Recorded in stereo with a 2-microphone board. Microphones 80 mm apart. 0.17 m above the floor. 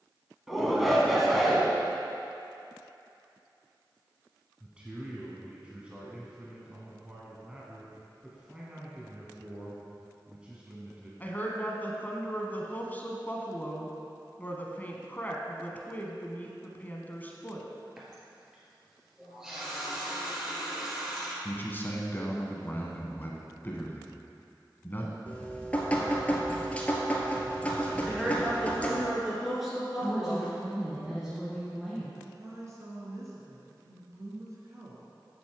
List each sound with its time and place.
0.5 s a shout: centre (ahead or behind), 1.1 m
4.6 s a man speaking: 15° right (ahead or behind), 1.3 m
11.2 s a woman speaking: 25° left (ahead or behind), 1.0 m
18.0 s a running tap: 10° right (ahead or behind), 1.8 m
21.4 s a man speaking: 25° left (ahead or behind), 1.1 m
25.3 s dripping: 15° left (ahead or behind), 1.2 m
28.1 s a woman speaking: 5° right (ahead or behind), 3 m
30.0 s a woman speaking: 5° right (ahead or behind), 1.8 m
32.2 s a woman speaking: 40° right (ahead or behind), 2 m